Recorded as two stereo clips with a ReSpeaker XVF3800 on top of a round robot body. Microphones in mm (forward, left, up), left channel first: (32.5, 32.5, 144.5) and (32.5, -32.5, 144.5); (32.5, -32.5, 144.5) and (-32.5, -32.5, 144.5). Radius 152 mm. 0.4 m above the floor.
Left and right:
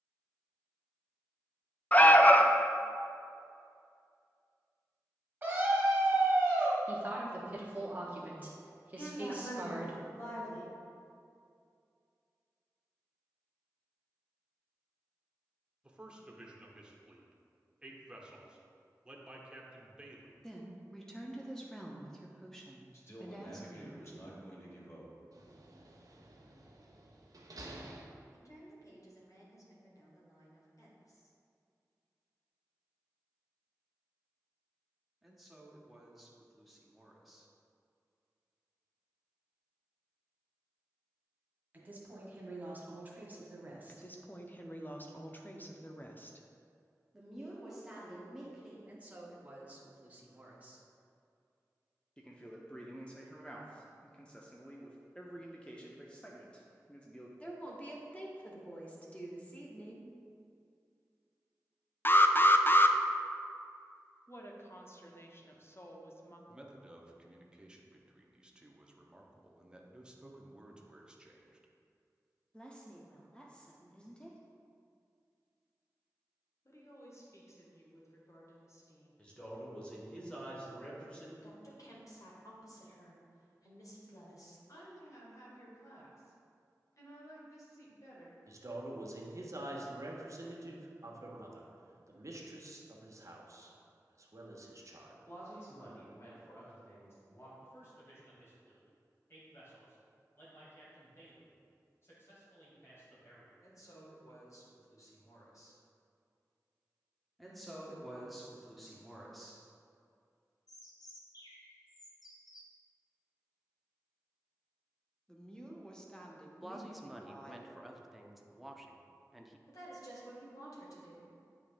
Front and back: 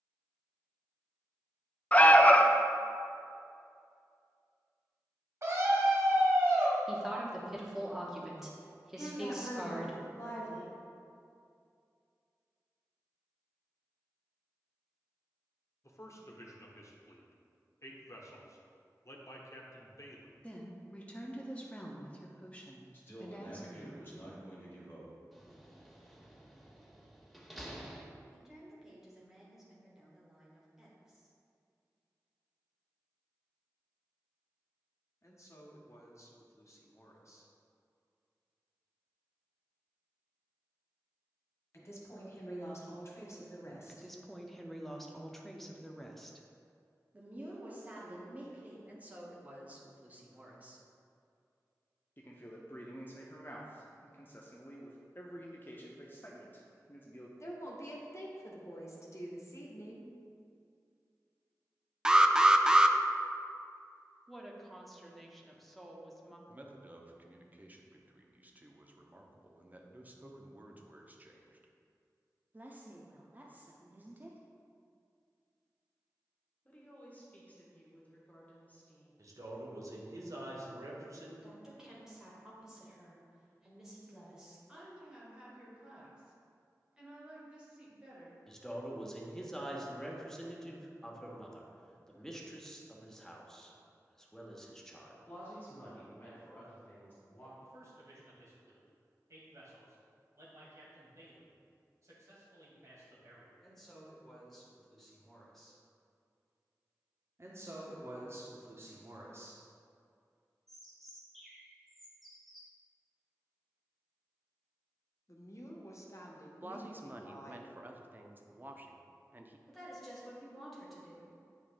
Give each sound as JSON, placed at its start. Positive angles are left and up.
{"t": 1.9, "sound": "an alarm", "azimuth_deg": 45, "distance_m": 0.6}
{"t": 5.4, "sound": "a scream", "azimuth_deg": -150, "distance_m": 2.0}
{"t": 6.9, "sound": "a woman speaking", "azimuth_deg": -100, "distance_m": 1.2}
{"t": 9.0, "sound": "a woman speaking", "azimuth_deg": 45, "distance_m": 2.0}
{"t": 15.8, "sound": "a man speaking", "azimuth_deg": -15, "distance_m": 1.3}
{"t": 20.4, "sound": "a woman speaking", "azimuth_deg": 20, "distance_m": 1.0}
{"t": 22.9, "sound": "a man speaking", "azimuth_deg": 50, "distance_m": 2.0}
{"t": 25.3, "sound": "a door slam", "azimuth_deg": -90, "distance_m": 1.2}
{"t": 28.3, "sound": "a woman speaking", "azimuth_deg": 100, "distance_m": 2.0}
{"t": 35.2, "sound": "a man speaking", "azimuth_deg": 0, "distance_m": 1.2}
{"t": 41.7, "sound": "a woman speaking", "azimuth_deg": -30, "distance_m": 1.6}
{"t": 43.9, "sound": "a woman speaking", "azimuth_deg": 80, "distance_m": 0.8}
{"t": 47.1, "sound": "a woman speaking", "azimuth_deg": -165, "distance_m": 1.4}
{"t": 48.9, "sound": "a man speaking", "azimuth_deg": -135, "distance_m": 1.5}
{"t": 52.2, "sound": "a man speaking", "azimuth_deg": 30, "distance_m": 0.9}
{"t": 57.4, "sound": "a woman speaking", "azimuth_deg": 30, "distance_m": 1.5}
{"t": 62.0, "sound": "an alarm", "azimuth_deg": 110, "distance_m": 0.5}
{"t": 64.3, "sound": "a woman speaking", "azimuth_deg": 85, "distance_m": 1.1}
{"t": 66.5, "sound": "a man speaking", "azimuth_deg": -150, "distance_m": 1.1}
{"t": 72.5, "sound": "a woman speaking", "azimuth_deg": 155, "distance_m": 0.9}
{"t": 76.7, "sound": "a woman speaking", "azimuth_deg": 60, "distance_m": 1.4}
{"t": 79.2, "sound": "a man speaking", "azimuth_deg": 165, "distance_m": 1.7}
{"t": 81.4, "sound": "a woman speaking", "azimuth_deg": 100, "distance_m": 2.0}
{"t": 84.7, "sound": "a woman speaking", "azimuth_deg": 105, "distance_m": 2.5}
{"t": 88.5, "sound": "a man speaking", "azimuth_deg": -80, "distance_m": 1.4}
{"t": 95.3, "sound": "a woman speaking", "azimuth_deg": 50, "distance_m": 2.5}
{"t": 97.6, "sound": "a man speaking", "azimuth_deg": 140, "distance_m": 2.5}
{"t": 103.6, "sound": "a man speaking", "azimuth_deg": 85, "distance_m": 2.0}
{"t": 107.4, "sound": "a man speaking", "azimuth_deg": 180, "distance_m": 1.1}
{"t": 110.7, "sound": "a bird", "azimuth_deg": 85, "distance_m": 1.0}
{"t": 115.3, "sound": "a woman speaking", "azimuth_deg": 15, "distance_m": 1.2}
{"t": 116.6, "sound": "a woman speaking", "azimuth_deg": -175, "distance_m": 0.8}
{"t": 119.7, "sound": "a woman speaking", "azimuth_deg": 90, "distance_m": 2.0}